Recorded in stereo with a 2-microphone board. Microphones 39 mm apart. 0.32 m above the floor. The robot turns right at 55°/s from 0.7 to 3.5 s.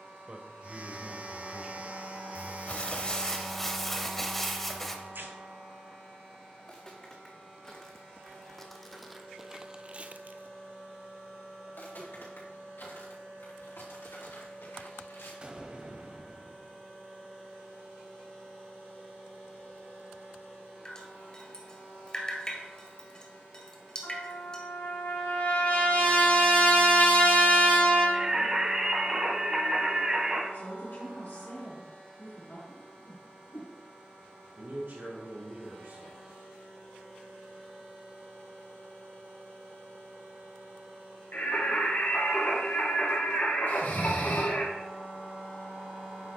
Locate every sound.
0.3 s a man speaking: 30° right (ahead or behind), 0.9 m; by 2.0 s 10° right (ahead or behind), 0.9 m
2.4 s crumpling: 110° left, 0.8 m; by 5.0 s 175° left, 0.8 m
5.0 s tearing paper: 65° right (ahead or behind), 1.0 m
6.6 s footsteps: 25° left (ahead or behind), 2.0 m; by 10.5 s 60° right (ahead or behind), 0.5 m
11.7 s footsteps: 60° left (ahead or behind), 3.5 m; by 15.3 s 85° left, 4 m
15.4 s an explosion: 25° right (ahead or behind), 1.0 m
20.9 s dripping: 15° left (ahead or behind), 1.0 m
24.0 s a trumpet: 55° left (ahead or behind), 2.5 m
28.1 s singing: 20° right (ahead or behind), 2.5 m
30.5 s a woman speaking: 60° left (ahead or behind), 3 m
32.7 s a whoosh: 85° left, 1.2 m
34.6 s a man speaking: 70° right (ahead or behind), 3.5 m
41.3 s singing: 65° left (ahead or behind), 2.5 m
43.7 s snoring: 70° left (ahead or behind), 4 m